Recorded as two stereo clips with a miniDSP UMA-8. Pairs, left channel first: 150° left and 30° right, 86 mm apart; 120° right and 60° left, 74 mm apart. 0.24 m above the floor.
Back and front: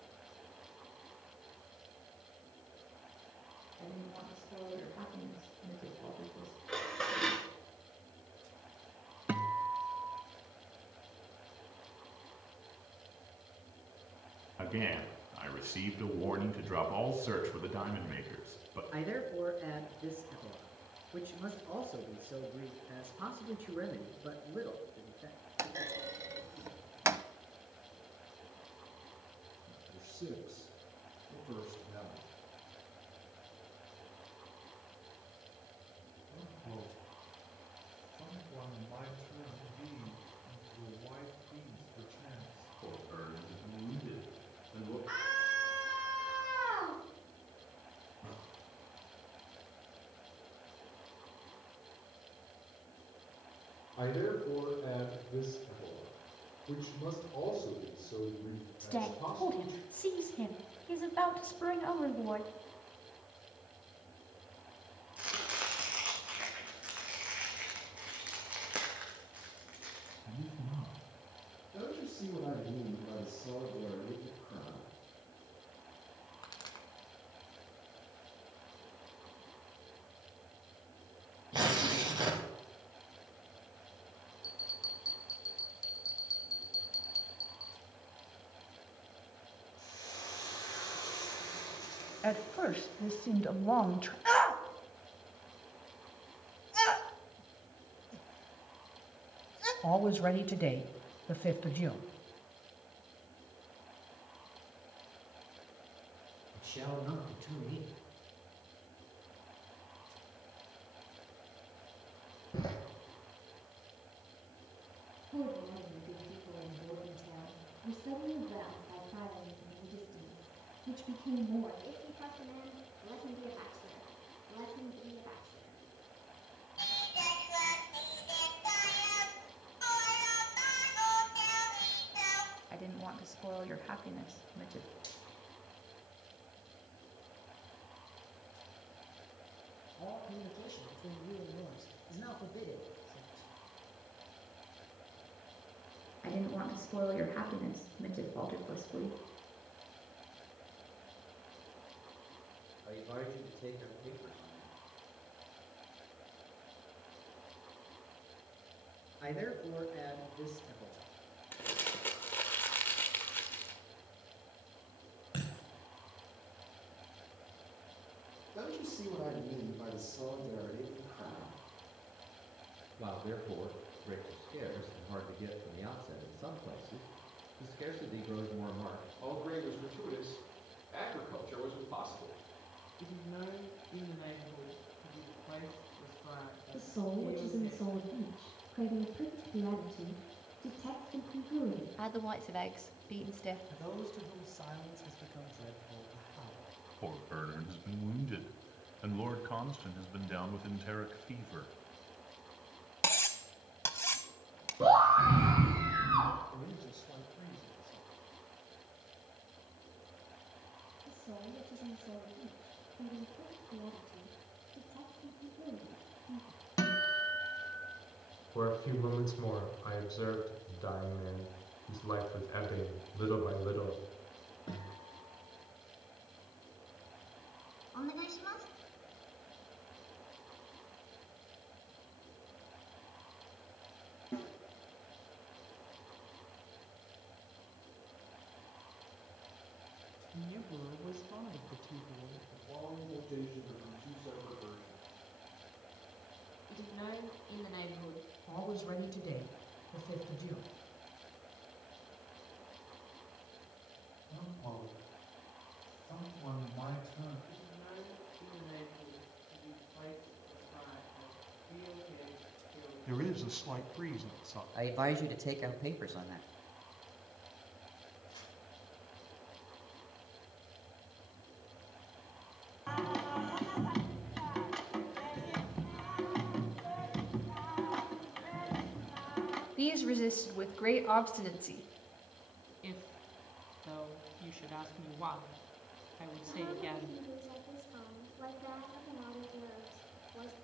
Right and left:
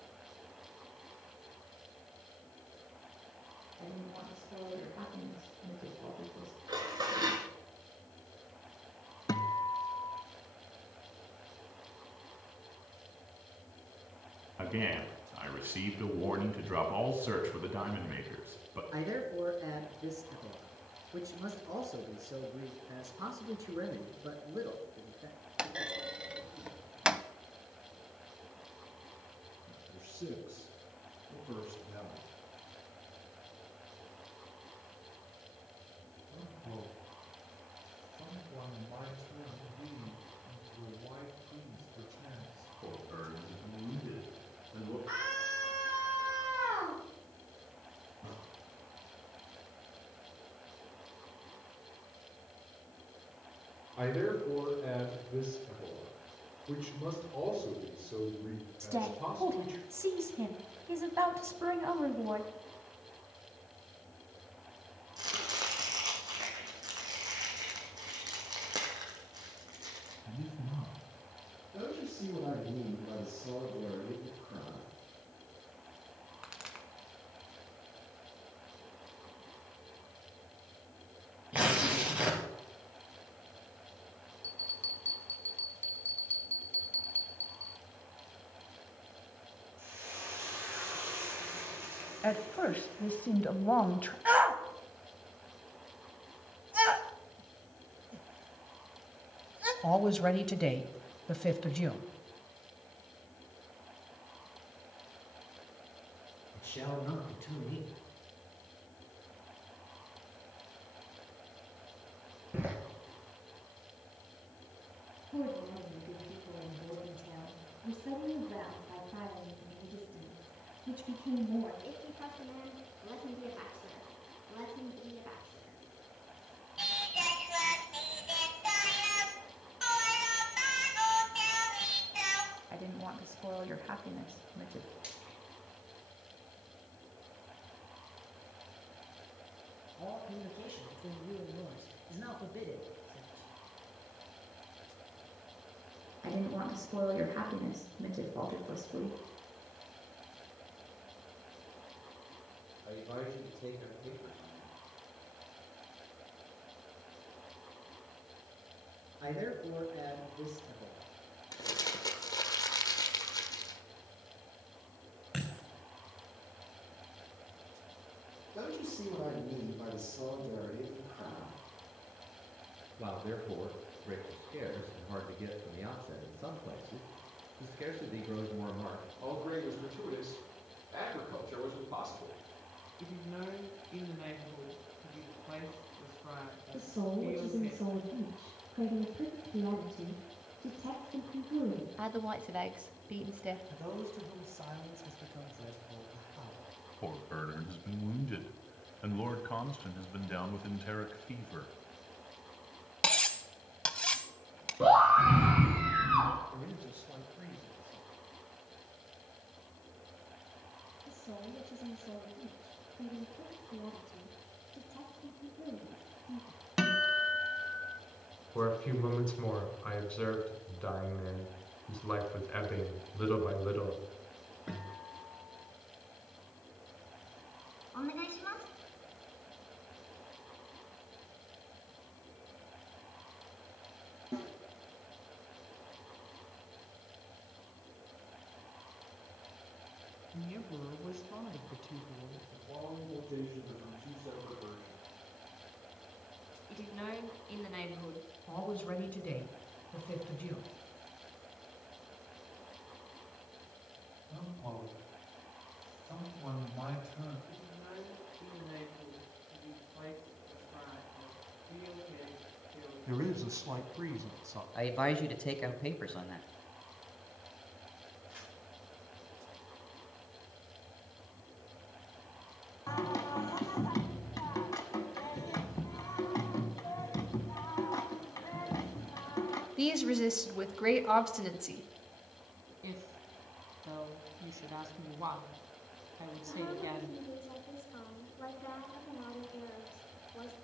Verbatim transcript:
Again, I received a warning to drop all search for the diamond makers, but I therefore add this epilogue, which must also be so brief as possibly to remedy but little the defect. Chapter six, The First Valley. Unquote. Someone might turn thee into a white queen's perchance, quoth Ernest, wounded, and looked. I therefore add this epilogue, which must also be so brief Stay. as possible. Oh, seize him! He is about to spring overboard. You've not. Don't you see what I mean by the solidarity of the crowd? At first, this seemed a long tr- ah! Ah! All was ready to date, the fifth of June. It shall not deter me. Poor dwelling the good people in Borden town was suddenly roused by firing in the distance, which became more. If we trust a man, let him be a bachelor. Let him be a bachelor. I didn't want to spoil your happiness, midget. All communication between you and yours is now forbidden, said the chief. I didn't want to spoil your happiness, midget faltered blissfully. I advise you to take our papers on that. I therefore add this epilogue. Don't you see what I mean by the solidarity of the crowd? While therefore bricks are scarce and hard to get from the outset in some places, the scarcity grows more marked. All grain was gratuitous. Agriculture was impossible. It is known in the neighbourhood to be the place described as the soul which is in the soul of each, craving a perfect reality, detects incongruity. Add the whites of eggs, beaten stiff. For those to whom silence has become dreadful, a howl. Poor Bernard has been wounded, and Lord Constant has been down with enteric fever. There is a slight breeze at the side. The soul which is in the soul of each, craving a perfect reality, detects incongruity, defect. For a few moments more, I observed the dying man, whose life was ebbing little by little. Onegaishimasu? The emperor was fond of the two boys. The following quotations are from two separate versions. It is known in the neighbourhood. All was ready to date, the fifth of June. Unquote. Someone might turn. It is known in the neighbourhood to be the place described as Bielke. There is a slight breeze outside. I advise you to take out papers on that. These resisted with great obstinacy. If, though, you should ask me why, I would say again. The heart of the Hebrews at this time, like that of the modern Arabs, was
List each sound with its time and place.
3.8 s a woman speaking: 50° left, 8 m; by 6.6 s 65° left, 5.5 m
6.7 s dishes clattering: 65° left, 2.0 m
9.3 s a guitar: 95° right, 0.6 m
14.6 s a man speaking: 15° left, 2 m
18.9 s a man speaking: 35° left, 2.5 m
25.6 s a clunk: 10° right, 0.5 m
29.7 s a man speaking: 10° left, 3 m
36.3 s a man speaking: 50° left, 4.5 m
42.8 s a man speaking: 80° left, 9 m
45.1 s a scream: 30° left, 7 m
48.2 s a crack: 40° left, 6.5 m
54.0 s a man speaking: 135° left, 6.5 m
58.8 s a woman speaking: 85° left, 1.9 m
65.2 s chopping: 45° left, 2.5 m
70.2 s a man speaking: 10° right, 5 m
71.7 s a man speaking: 80° left, 7.5 m
76.4 s a pop: 140° left, 2 m
81.5 s tearing paper: 5° right, 3.5 m
84.4 s a bell: straight behind, 0.8 m
89.8 s frying: 115° left, 4 m
92.2 s a woman speaking: 150° right, 1.1 m
94.2 s a shout: 90° left, 1.0 m
99.8 s a man speaking: 165° left, 1.0 m
106.5 s a man speaking: 80° right, 2.5 m
112.5 s a door slam: 125° left, 2.5 m
115.3 s a woman speaking: straight ahead, 5.5 m
121.8 s a woman speaking: straight ahead, 3 m
126.8 s singing: 140° left, 1.8 m
132.7 s a woman speaking: 50° left, 1.5 m
135.0 s frying: 135° left, 3.5 m
140.0 s a man speaking: 120° left, 3.5 m
146.2 s a woman speaking: 80° left, 3.5 m
152.8 s a man speaking: 35° left, 7.5 m
159.2 s a man speaking: 70° left, 3.5 m
161.5 s crumpling: 145° right, 1.4 m
165.3 s a dropped coin: 145° left, 5 m
168.5 s a man speaking: 25° left, 8 m
173.0 s a man speaking: 10° left, 3 m
179.2 s a man speaking: 45° left, 9 m
183.0 s a woman speaking: 140° left, 1.8 m
186.7 s a woman speaking: 65° left, 2.5 m
192.0 s a woman speaking: 90° left, 1.0 m
193.7 s a man speaking: 65° left, 1.9 m
197.0 s a man speaking: 80° right, 1.0 m
203.0 s cutlery clinking: straight behind, 0.7 m
204.8 s a scream: 5° right, 2.0 m
206.5 s a man speaking: 130° left, 3.5 m
211.1 s a woman speaking: 15° right, 3 m
216.8 s a guitar: 145° left, 1.4 m
218.6 s a man speaking: 165° left, 2.5 m
224.7 s a guitar: 145° left, 7.5 m
227.9 s a woman speaking: 175° right, 2 m
234.3 s a snare drum: 90° left, 3.5 m
240.3 s a woman speaking: 25° right, 1.9 m
242.5 s a man speaking: 50° left, 7.5 m
246.7 s a woman speaking: 150° left, 2 m
248.5 s a man speaking: 175° left, 2 m
254.3 s a man speaking: 135° left, 9.5 m
257.5 s a woman speaking: 80° left, 9.5 m
263.1 s a man speaking: 55° left, 1.8 m
264.8 s a man speaking: 50° right, 1.3 m
268.3 s a crack: 130° left, 7.5 m
272.9 s singing: 125° right, 1.3 m
279.8 s a woman speaking: 130° left, 0.9 m
282.8 s a woman speaking: 45° left, 1.5 m
286.5 s a woman speaking: 65° right, 3 m